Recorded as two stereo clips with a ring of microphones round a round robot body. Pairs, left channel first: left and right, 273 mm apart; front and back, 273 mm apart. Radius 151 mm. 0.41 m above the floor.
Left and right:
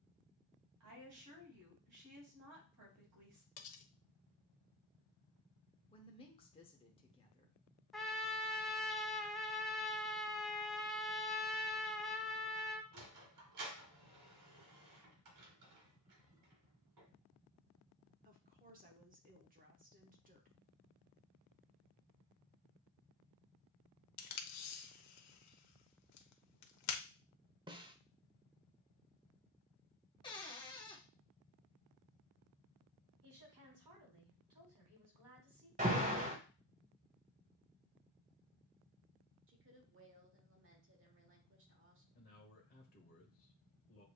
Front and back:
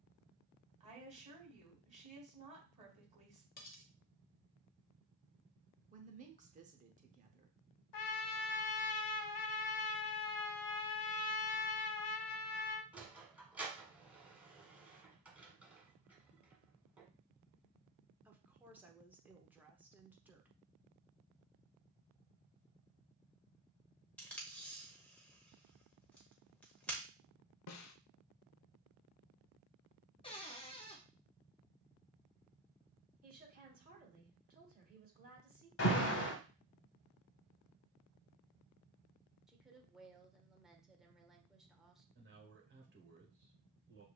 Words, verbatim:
I assure you, she is not perfectly. s- When the minks visited together, Of course, I was ill dressed and dirty. He shook hands heartily, told her he was glad to see her. She could have wailed and lamented and relinquished all. An hour afterwards,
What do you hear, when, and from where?
0.8 s a woman speaking: 115° right, 3 m
3.6 s cutlery clinking: 55° left, 0.8 m
5.9 s a woman speaking: 145° left, 0.9 m
7.9 s a trumpet: straight ahead, 0.7 m
12.9 s a sliding door: 95° right, 1.5 m
18.2 s a woman speaking: 100° right, 1.0 m
24.2 s tape being pulled: 85° left, 0.7 m
27.7 s a snare drum: 15° right, 0.6 m
30.2 s a cupboard door: 40° left, 1.0 m
33.2 s a woman speaking: 125° right, 3.5 m
35.8 s an alarm: 30° right, 1.4 m
39.5 s a woman speaking: 90° right, 1.3 m
42.1 s a man speaking: 140° left, 1.2 m